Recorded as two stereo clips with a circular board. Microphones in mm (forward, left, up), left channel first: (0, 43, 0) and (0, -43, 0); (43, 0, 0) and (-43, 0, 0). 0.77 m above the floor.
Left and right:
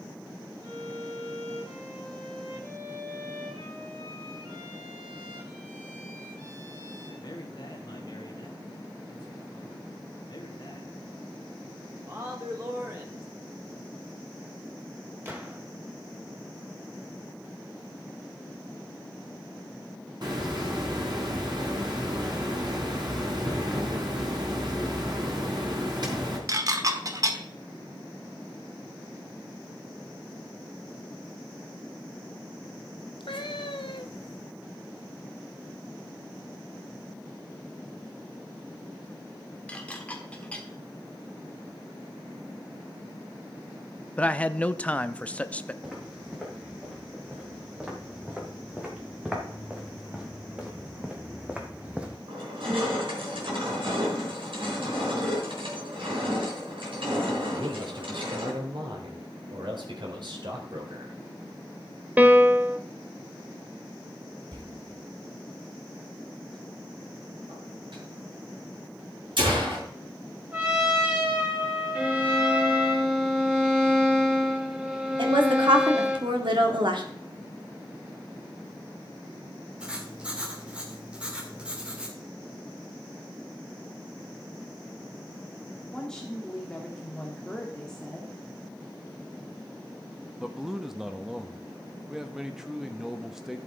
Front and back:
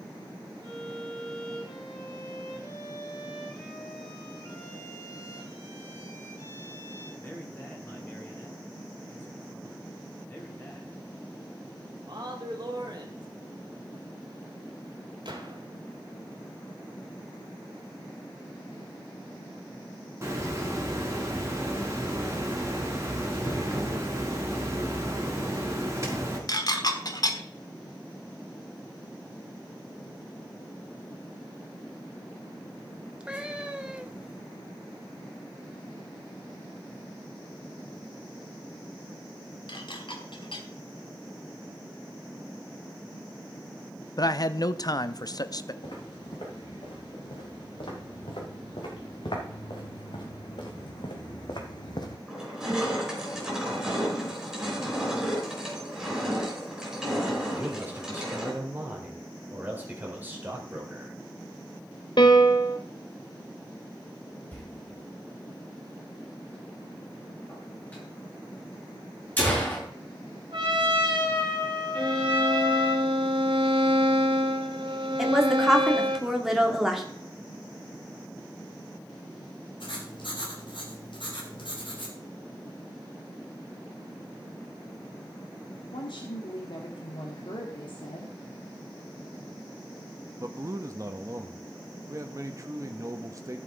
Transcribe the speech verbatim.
Very sad, my marionette. Very sad. Father Lawrence. But I had no time for such spe- You must have discovered a line, or else become a stockbroker. It was the coffin of poor little Elisha. One shouldn't believe everything one heard, they said. But Balloon is not alone. We have many truly noble state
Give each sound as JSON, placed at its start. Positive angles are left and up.
{"t": 0.6, "sound": "a violin", "azimuth_deg": -45, "distance_m": 6.0}
{"t": 7.2, "sound": "a man speaking", "azimuth_deg": 60, "distance_m": 2.5}
{"t": 12.1, "sound": "a man speaking", "azimuth_deg": -145, "distance_m": 3.0}
{"t": 15.2, "sound": "a gunshot", "azimuth_deg": -155, "distance_m": 2.5}
{"t": 20.2, "sound": "a hiss", "azimuth_deg": -125, "distance_m": 3.5}
{"t": 26.5, "sound": "dishes clattering", "azimuth_deg": -40, "distance_m": 1.2}
{"t": 33.2, "sound": "a cat meowing", "azimuth_deg": 105, "distance_m": 1.0}
{"t": 39.7, "sound": "dishes clattering", "azimuth_deg": 15, "distance_m": 1.4}
{"t": 44.2, "sound": "a man speaking", "azimuth_deg": 20, "distance_m": 0.6}
{"t": 45.8, "sound": "footsteps", "azimuth_deg": -10, "distance_m": 5.5}
{"t": 52.3, "sound": "crushing", "azimuth_deg": -95, "distance_m": 4.5}
{"t": 57.5, "sound": "a man speaking", "azimuth_deg": -115, "distance_m": 3.0}
{"t": 62.2, "sound": "a piano", "azimuth_deg": -20, "distance_m": 0.9}
{"t": 64.5, "sound": "a door slam", "azimuth_deg": -70, "distance_m": 6.0}
{"t": 70.5, "sound": "a trumpet", "azimuth_deg": -160, "distance_m": 3.0}
{"t": 72.0, "sound": "a violin", "azimuth_deg": -170, "distance_m": 1.5}
{"t": 75.2, "sound": "a woman speaking", "azimuth_deg": -95, "distance_m": 2.0}
{"t": 79.8, "sound": "writing", "azimuth_deg": -10, "distance_m": 2.5}
{"t": 85.9, "sound": "a woman speaking", "azimuth_deg": 10, "distance_m": 1.6}
{"t": 90.4, "sound": "a man speaking", "azimuth_deg": -170, "distance_m": 1.1}